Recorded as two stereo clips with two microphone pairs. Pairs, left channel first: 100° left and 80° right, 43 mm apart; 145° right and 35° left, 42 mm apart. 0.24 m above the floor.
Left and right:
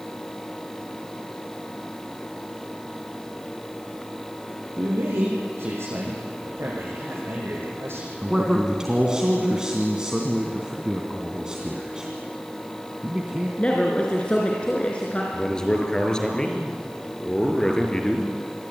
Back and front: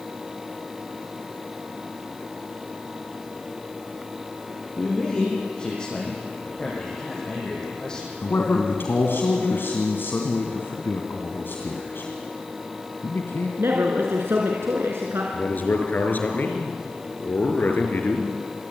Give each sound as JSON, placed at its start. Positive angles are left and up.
{"t": 4.8, "sound": "a man speaking", "azimuth_deg": -75, "distance_m": 6.5}
{"t": 8.2, "sound": "a man speaking", "azimuth_deg": -145, "distance_m": 3.0}
{"t": 13.6, "sound": "a man speaking", "azimuth_deg": 40, "distance_m": 3.0}
{"t": 15.3, "sound": "a man speaking", "azimuth_deg": 170, "distance_m": 4.5}